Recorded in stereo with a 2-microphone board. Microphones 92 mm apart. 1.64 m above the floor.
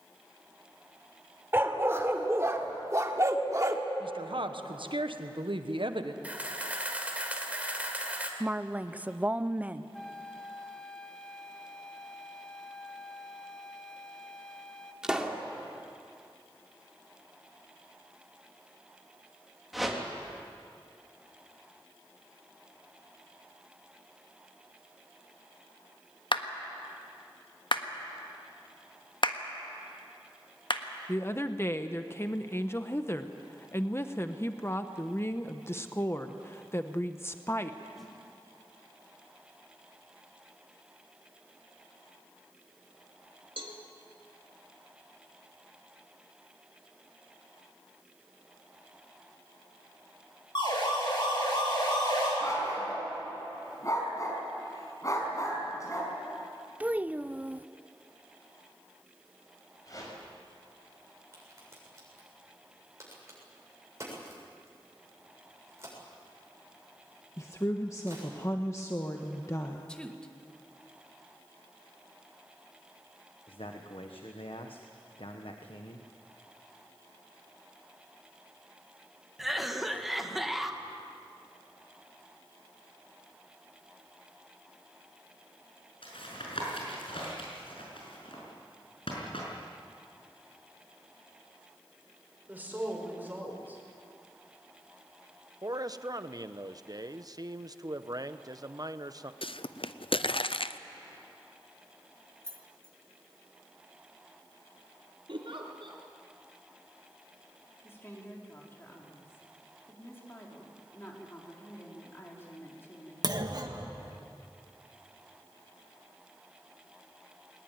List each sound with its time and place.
1.5 s a dog barking: 25° right (ahead or behind), 2 m; by 3.9 s 35° right (ahead or behind), 1.4 m
4.0 s a woman speaking: 65° right (ahead or behind), 1.3 m
6.2 s a camera shutter: 15° right (ahead or behind), 2.5 m
8.4 s a woman speaking: 15° right (ahead or behind), 0.7 m
9.9 s a flute: 5° left (ahead or behind), 0.9 m
15.0 s a pop: 10° right (ahead or behind), 2 m
19.7 s a whoosh: centre (ahead or behind), 3.5 m
26.3 s a clap: 60° left (ahead or behind), 1.4 m
31.1 s a woman speaking: 25° left (ahead or behind), 0.8 m
38.0 s a snare drum: centre (ahead or behind), 3.5 m
43.6 s a cowbell: 70° right (ahead or behind), 2.5 m
50.5 s a siren: 55° left (ahead or behind), 10 m; by 52.3 s 50° left (ahead or behind), 10.5 m
52.4 s a dog barking: 35° left (ahead or behind), 5 m
56.8 s a child speaking: 15° right (ahead or behind), 0.6 m
59.9 s a whoosh: 40° left (ahead or behind), 6 m
61.3 s a crack: 30° right (ahead or behind), 7 m
67.4 s a woman speaking: 35° left (ahead or behind), 1.2 m
69.9 s a woman speaking: 10° left (ahead or behind), 2 m
73.5 s a man speaking: 75° left (ahead or behind), 1.4 m
79.4 s a cough: 5° right (ahead or behind), 1.9 m
86.0 s tapping: 75° left (ahead or behind), 6 m
92.5 s a woman speaking: 20° right (ahead or behind), 5 m
95.6 s a man speaking: 45° right (ahead or behind), 0.8 m
99.4 s a pop: 70° left (ahead or behind), 0.6 m
102.4 s keys jangling: 30° right (ahead or behind), 1.9 m
105.3 s a giggle: 60° right (ahead or behind), 3.5 m
107.8 s a woman speaking: 25° left (ahead or behind), 4 m
113.2 s a clunk: 50° right (ahead or behind), 1.7 m